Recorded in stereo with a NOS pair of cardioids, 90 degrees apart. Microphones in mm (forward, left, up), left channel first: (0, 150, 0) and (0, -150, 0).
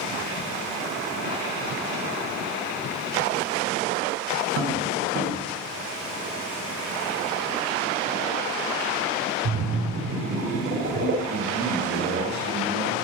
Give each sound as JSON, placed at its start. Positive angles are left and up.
{"t": 4.5, "sound": "tapping", "azimuth_deg": -65, "distance_m": 3.0}
{"t": 9.4, "sound": "a splash", "azimuth_deg": -60, "distance_m": 3.0}
{"t": 11.3, "sound": "a man speaking", "azimuth_deg": -60, "distance_m": 3.5}